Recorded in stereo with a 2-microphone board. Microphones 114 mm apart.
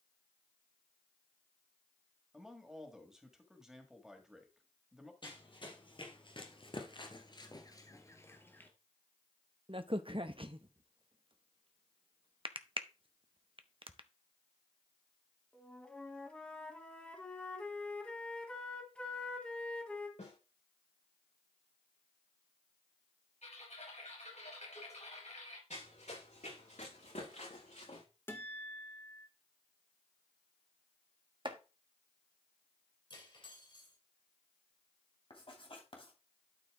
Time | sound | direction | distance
2.3 | a man speaking | 5° right (ahead or behind) | 1.9 m
5.2 | running footsteps | 45° left (ahead or behind) | 2.5 m
9.7 | a crack | 50° right (ahead or behind) | 0.7 m
15.5 | a flute | 10° left (ahead or behind) | 1.6 m
20.2 | a snare drum | 80° left | 5 m
23.4 | typing on a keyboard | 75° left (ahead or behind) | 5.5 m
25.7 | running footsteps | 80° left | 8.5 m
28.3 | a guitar | 20° left (ahead or behind) | 1.5 m
31.4 | chopping | 45° right (ahead or behind) | 1.1 m
33.1 | cutlery clinking | 50° left (ahead or behind) | 3 m
35.3 | writing | 50° left (ahead or behind) | 3 m